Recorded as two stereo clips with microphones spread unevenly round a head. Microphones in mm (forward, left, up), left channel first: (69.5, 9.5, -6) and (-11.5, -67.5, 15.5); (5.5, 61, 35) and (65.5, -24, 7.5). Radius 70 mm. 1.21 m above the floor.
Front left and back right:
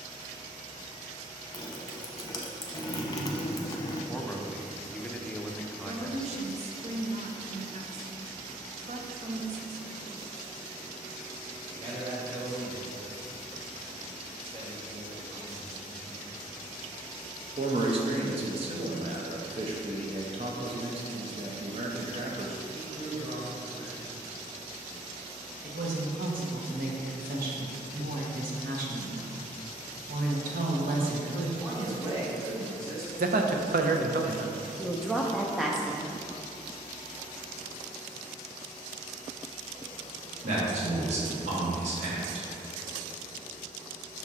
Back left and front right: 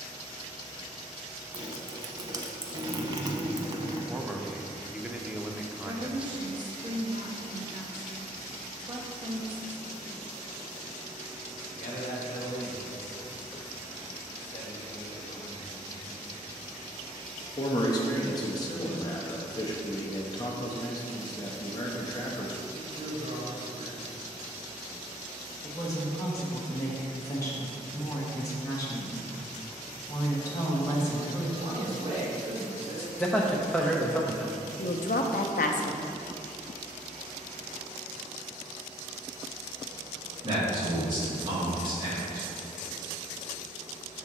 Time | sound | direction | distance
1.5 | dripping | 10° right | 0.9 m
4.1 | a man speaking | 10° right | 0.5 m
5.8 | a woman speaking | 105° right | 0.8 m
11.8 | a man speaking | 165° left | 1.2 m
17.6 | a man speaking | 175° right | 0.7 m
22.7 | a man speaking | 80° right | 1.9 m
25.6 | a woman speaking | 160° right | 0.9 m
31.6 | a man speaking | 70° right | 1.9 m
33.2 | a man speaking | 155° right | 0.5 m
34.8 | a woman speaking | 135° left | 0.5 m
40.4 | a man speaking | 115° right | 1.6 m